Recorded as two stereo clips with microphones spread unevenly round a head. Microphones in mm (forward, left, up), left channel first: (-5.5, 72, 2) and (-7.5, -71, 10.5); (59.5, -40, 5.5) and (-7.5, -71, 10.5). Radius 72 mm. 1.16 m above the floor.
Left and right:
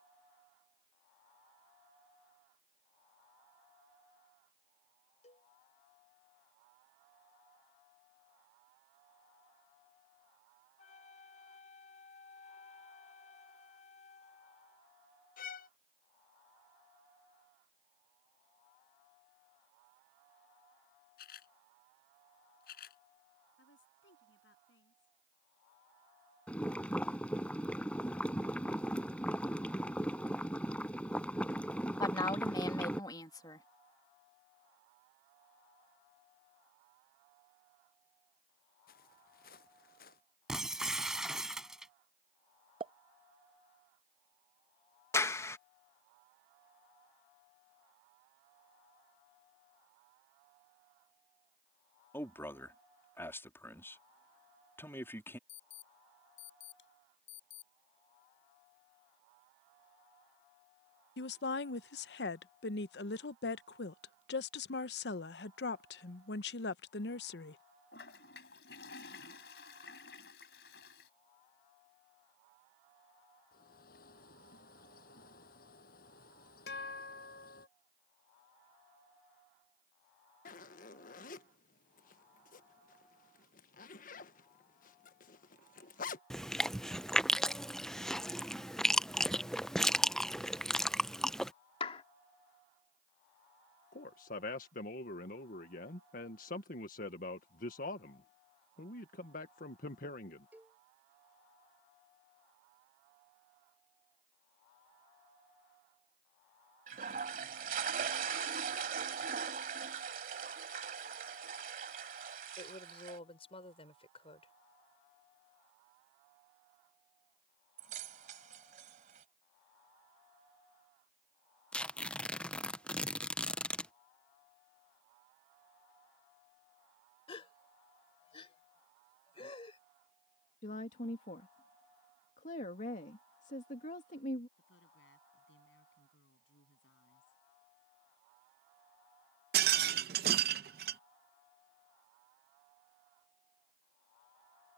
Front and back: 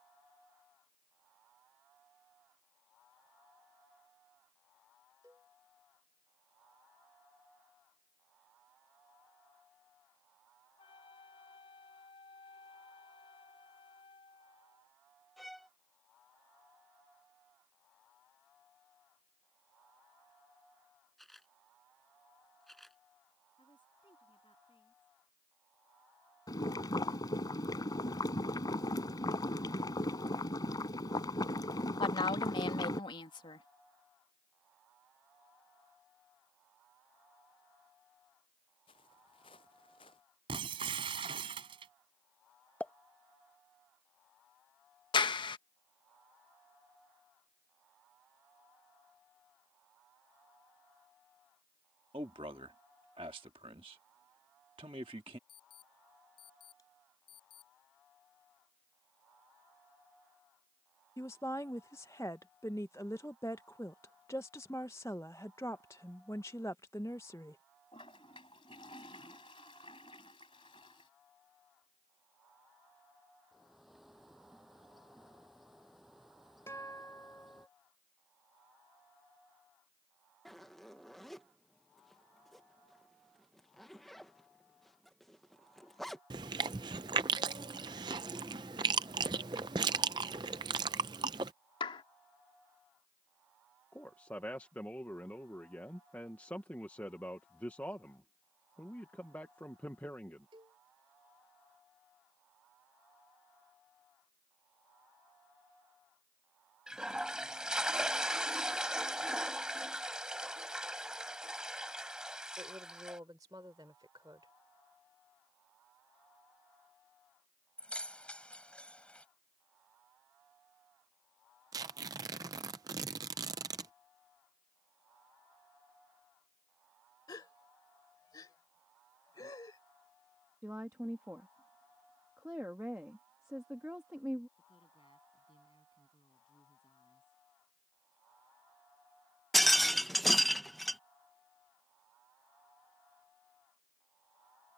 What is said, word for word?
But now the man made no answer. "Oh, brother," asked the prince, "tell me if you can." He was lying with his head beneath a little bed quilt, just as Marcella had dropped him when she left the nursery. I've asked them over and over again, and something was said about this autumn, when we had come back from Pimperingen. It would absorb and smother them if it could. July twenty-fourth. Claire Ray says the girls think me... The photograph of the American girl drew his eyes.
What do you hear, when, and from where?
5.2 s a cowbell: 135° left
10.8 s a flute: 45° left
15.4 s a violin: 115° left
21.2 s a camera shutter: 115° left
23.6 s a woman speaking: 80° left
26.5 s boiling: 5° left
32.0 s a woman speaking: 25° left
38.9 s footsteps: 60° left
40.5 s breaking glass: 175° right
42.8 s a pop: 45° right
45.1 s a clap: 15° left
52.1 s a man speaking: 165° left
55.5 s an alarm: 80° left
56.8 s chewing: 95° left
61.2 s a woman speaking: 95° left
67.9 s a toilet flushing: 75° left
73.5 s a bird: 115° left
76.7 s a guitar: 100° left
80.5 s a zipper: 110° left
86.3 s chewing: 175° left
91.8 s a clap: 35° left
93.9 s a man speaking: 95° left
100.5 s a cowbell: 170° right
106.9 s a toilet flushing: 80° right
112.6 s a woman speaking: 140° left
117.8 s keys jangling: 50° right
121.7 s tearing paper: 170° left
127.3 s a gasp: 45° left
130.6 s a woman speaking: 130° left
134.6 s a woman speaking: 80° left
139.5 s a rattle: 65° right